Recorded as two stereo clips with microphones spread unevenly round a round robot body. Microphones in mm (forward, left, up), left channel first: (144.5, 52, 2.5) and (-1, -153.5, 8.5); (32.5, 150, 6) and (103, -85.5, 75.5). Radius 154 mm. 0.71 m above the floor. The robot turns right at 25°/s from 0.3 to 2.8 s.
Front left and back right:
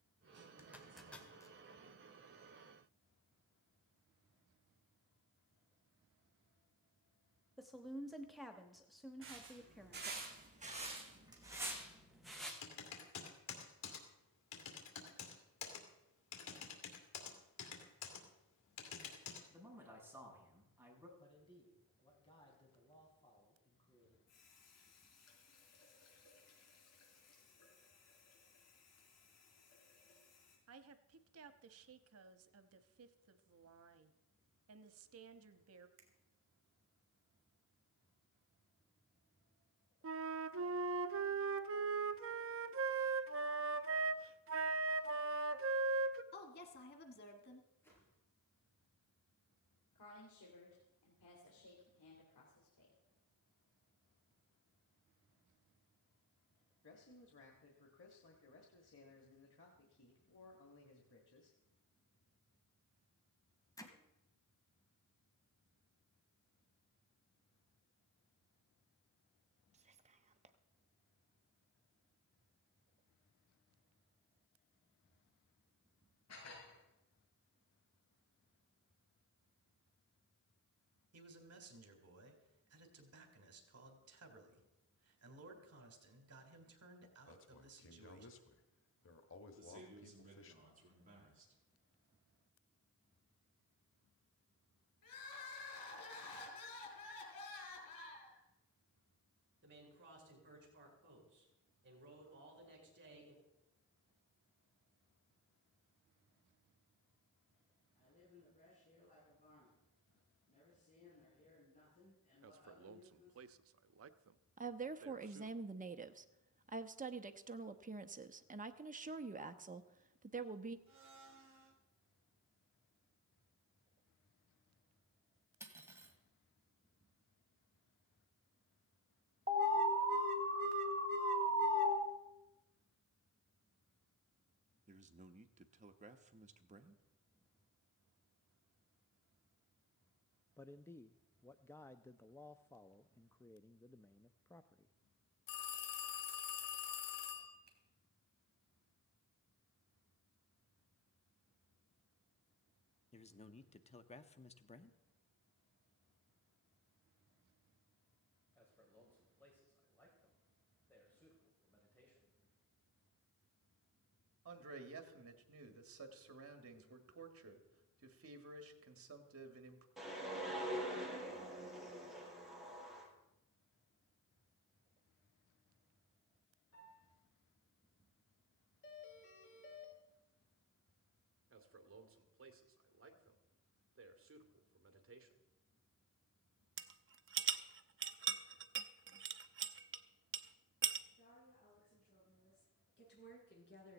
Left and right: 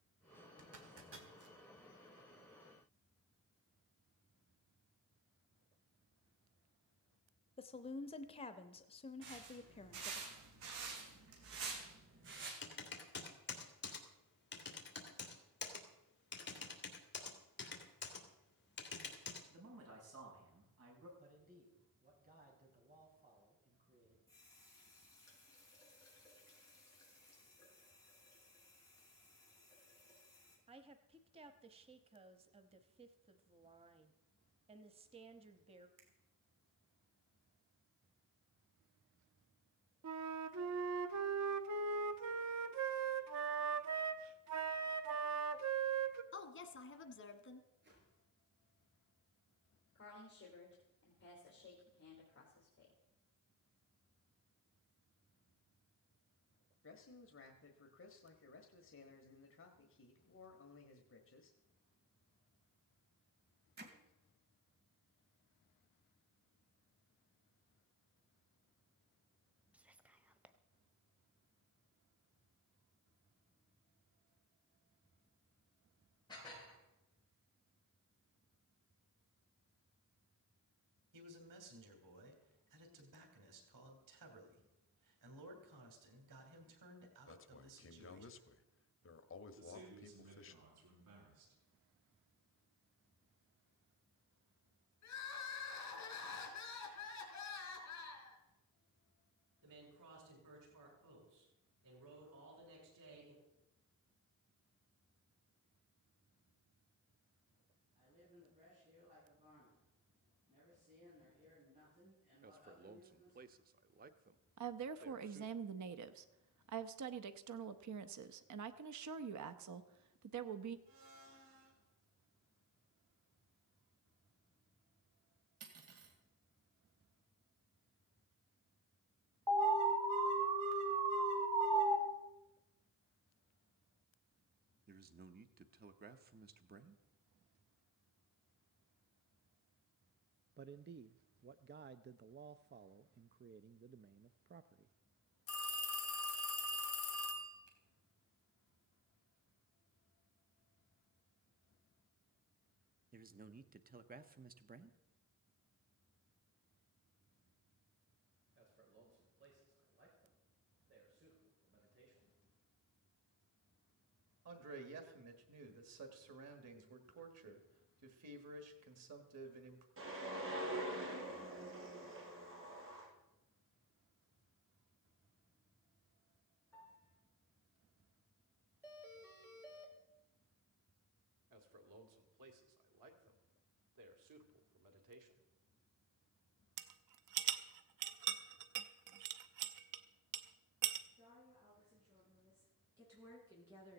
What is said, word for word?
The saloons and cabins soon had the appearance of it. The moment I saw him, I wrote. But indeed, what guide did the law follow in creating? I have picked out the sheikhs of the fifth of the line, and the standard bearer. Oh, yes, I have observed them. Carling shivered and passed a shaking hand across his face. Dressing was rapid, for Chris, like the rest of the sailors in the tropic heat, wore only his breeches. This guy up. He was a messenger boy at a tobacconist called Taberley, and Lord Coniston got him turned out That's of the situation. Came down this way. There are always the a lot of people fishing. Were embarrassed. The man crossed in birch bark boats and rode all the next day. I live in the fresh air like a varmint. Never seeing or hearing nothing. As for lonesome places, I like them. I have therefore examined the natives. I have studied external appearances, and I can assure you, Axel, that there will be... There is no need to telegraph for Mister Brain? But indeed, what guide did the law follow in creating the domain of property? There is no need to telegraph for Mister Brain? As for lonesome places, I like them. They are suitable for meditation. Andrei Yefimych knew that such surroundings were torture to feverish, consumptive, and imp- As for lonesome places, I like them. They are suitable for meditation. Daria, Alex, and Jordan, let's get to work and gather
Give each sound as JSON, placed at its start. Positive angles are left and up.
{"t": 0.6, "sound": "a zipper", "azimuth_deg": -45, "distance_m": 2.0}
{"t": 7.6, "sound": "a woman speaking", "azimuth_deg": 145, "distance_m": 0.7}
{"t": 9.2, "sound": "footsteps", "azimuth_deg": -85, "distance_m": 3.5}
{"t": 12.6, "sound": "typing on a keyboard", "azimuth_deg": 75, "distance_m": 2.5}
{"t": 19.5, "sound": "a man speaking", "azimuth_deg": -45, "distance_m": 7.0}
{"t": 21.2, "sound": "a man speaking", "azimuth_deg": -15, "distance_m": 5.0}
{"t": 24.3, "sound": "a running tap", "azimuth_deg": 30, "distance_m": 5.5}
{"t": 30.7, "sound": "a woman speaking", "azimuth_deg": -150, "distance_m": 0.9}
{"t": 36.0, "sound": "a finger snap", "azimuth_deg": -85, "distance_m": 3.5}
{"t": 40.0, "sound": "a flute", "azimuth_deg": -100, "distance_m": 0.9}
{"t": 46.3, "sound": "a woman speaking", "azimuth_deg": 105, "distance_m": 1.6}
{"t": 47.8, "sound": "a whoosh", "azimuth_deg": -25, "distance_m": 7.5}
{"t": 50.0, "sound": "a woman speaking", "azimuth_deg": 70, "distance_m": 3.0}
{"t": 56.8, "sound": "a man speaking", "azimuth_deg": 100, "distance_m": 1.4}
{"t": 63.8, "sound": "hammering", "azimuth_deg": -25, "distance_m": 2.0}
{"t": 69.7, "sound": "whispering", "azimuth_deg": 180, "distance_m": 0.7}
{"t": 76.3, "sound": "dishes clattering", "azimuth_deg": 30, "distance_m": 8.5}
{"t": 81.1, "sound": "a man speaking", "azimuth_deg": -100, "distance_m": 3.0}
{"t": 87.3, "sound": "a man speaking", "azimuth_deg": 100, "distance_m": 1.3}
{"t": 89.6, "sound": "a man speaking", "azimuth_deg": -65, "distance_m": 7.0}
{"t": 95.0, "sound": "crying", "azimuth_deg": 85, "distance_m": 3.5}
{"t": 99.6, "sound": "a man speaking", "azimuth_deg": -80, "distance_m": 8.0}
{"t": 108.0, "sound": "a man speaking", "azimuth_deg": -5, "distance_m": 9.0}
{"t": 112.4, "sound": "a man speaking", "azimuth_deg": -140, "distance_m": 0.7}
{"t": 114.6, "sound": "a woman speaking", "azimuth_deg": -70, "distance_m": 0.9}
{"t": 120.9, "sound": "a blender", "azimuth_deg": -85, "distance_m": 3.5}
{"t": 125.6, "sound": "cutlery clinking", "azimuth_deg": -45, "distance_m": 2.5}
{"t": 129.5, "sound": "an alarm", "azimuth_deg": -75, "distance_m": 2.5}
{"t": 134.9, "sound": "a man speaking", "azimuth_deg": -115, "distance_m": 0.8}
{"t": 140.6, "sound": "a man speaking", "azimuth_deg": -20, "distance_m": 0.5}
{"t": 145.5, "sound": "a phone ringing", "azimuth_deg": 80, "distance_m": 2.5}
{"t": 147.7, "sound": "a finger snap", "azimuth_deg": -70, "distance_m": 3.5}
{"t": 153.1, "sound": "a man speaking", "azimuth_deg": -10, "distance_m": 0.9}
{"t": 158.6, "sound": "a man speaking", "azimuth_deg": -25, "distance_m": 4.5}
{"t": 164.4, "sound": "a man speaking", "azimuth_deg": -105, "distance_m": 1.7}
{"t": 170.0, "sound": "a whoosh", "azimuth_deg": -35, "distance_m": 6.5}
{"t": 176.7, "sound": "a piano", "azimuth_deg": 25, "distance_m": 7.5}
{"t": 178.8, "sound": "a doorbell", "azimuth_deg": 10, "distance_m": 4.5}
{"t": 181.5, "sound": "a man speaking", "azimuth_deg": -90, "distance_m": 2.5}
{"t": 186.8, "sound": "a rattle", "azimuth_deg": -85, "distance_m": 0.8}
{"t": 191.1, "sound": "a woman speaking", "azimuth_deg": 0, "distance_m": 10.0}
{"t": 193.0, "sound": "a woman speaking", "azimuth_deg": 5, "distance_m": 8.5}